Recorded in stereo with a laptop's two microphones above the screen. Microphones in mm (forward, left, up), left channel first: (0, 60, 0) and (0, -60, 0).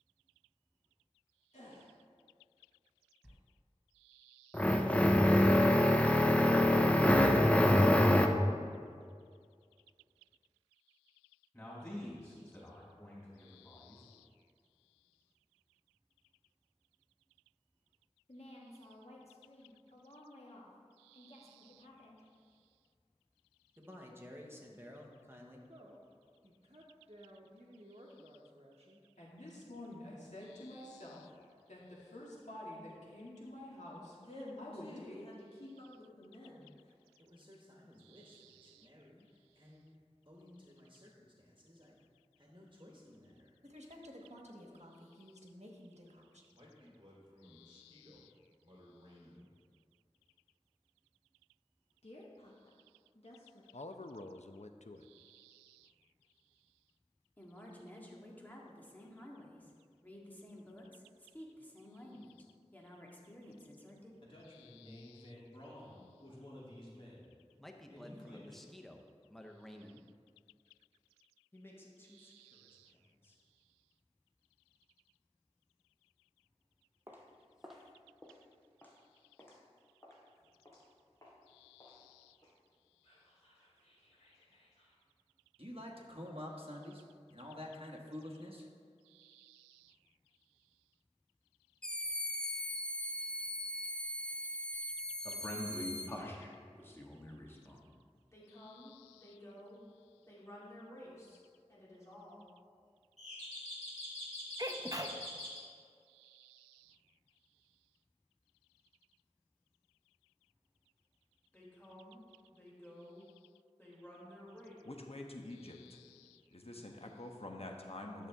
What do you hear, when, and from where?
1.5 s a gasp: 65° left (ahead or behind), 2.5 m
3.2 s a sliding door: centre (ahead or behind), 1.6 m
4.5 s a drill: 10° left (ahead or behind), 0.6 m
11.5 s a man speaking: 25° left (ahead or behind), 2.5 m
18.3 s a woman speaking: 60° left (ahead or behind), 1.4 m
23.8 s a man speaking: 20° right (ahead or behind), 1.2 m
25.7 s a woman speaking: 65° right (ahead or behind), 0.8 m
29.2 s a woman speaking: 75° left (ahead or behind), 2 m
34.2 s a woman speaking: 55° left (ahead or behind), 2.0 m
37.2 s a man speaking: 40° right (ahead or behind), 0.9 m
43.6 s a woman speaking: 70° right (ahead or behind), 1.1 m
46.5 s a man speaking: 45° right (ahead or behind), 3 m
52.0 s a woman speaking: 60° left (ahead or behind), 1.0 m
53.7 s a man speaking: 70° left (ahead or behind), 0.5 m
57.4 s a woman speaking: 15° left (ahead or behind), 1.7 m
64.2 s a man speaking: 45° left (ahead or behind), 2.5 m
67.6 s a man speaking: centre (ahead or behind), 0.6 m
71.5 s a man speaking: 20° left (ahead or behind), 1.1 m
77.1 s footsteps: 15° right (ahead or behind), 1.4 m; by 82.5 s 30° left (ahead or behind), 5 m
83.0 s whispering: 75° left (ahead or behind), 3 m
85.6 s a man speaking: 50° right (ahead or behind), 1.4 m
91.8 s a scream: 5° left (ahead or behind), 0.8 m
95.2 s a man speaking: 20° left (ahead or behind), 1.6 m
98.3 s a woman speaking: 25° left (ahead or behind), 3 m
103.2 s a doorbell: 70° left (ahead or behind), 2 m
104.6 s a sneeze: 30° right (ahead or behind), 0.6 m
111.5 s a woman speaking: 15° left (ahead or behind), 1.8 m
114.8 s a man speaking: 55° left (ahead or behind), 1.0 m